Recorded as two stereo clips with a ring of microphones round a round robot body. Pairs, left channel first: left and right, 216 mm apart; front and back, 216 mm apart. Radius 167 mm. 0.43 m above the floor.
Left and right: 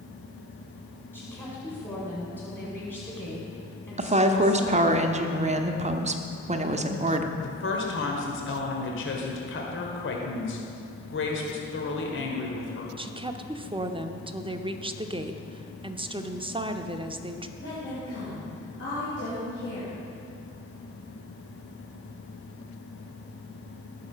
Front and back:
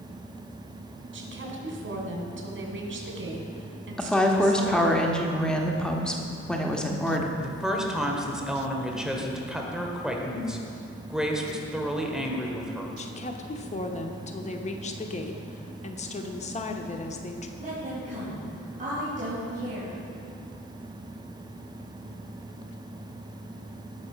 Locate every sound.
1.1 s a woman speaking: 170° left, 2.5 m
4.0 s a woman speaking: 85° right, 0.9 m
7.4 s a woman speaking: 95° left, 1.8 m
13.0 s a woman speaking: 35° right, 0.9 m
17.6 s a woman speaking: 130° left, 4 m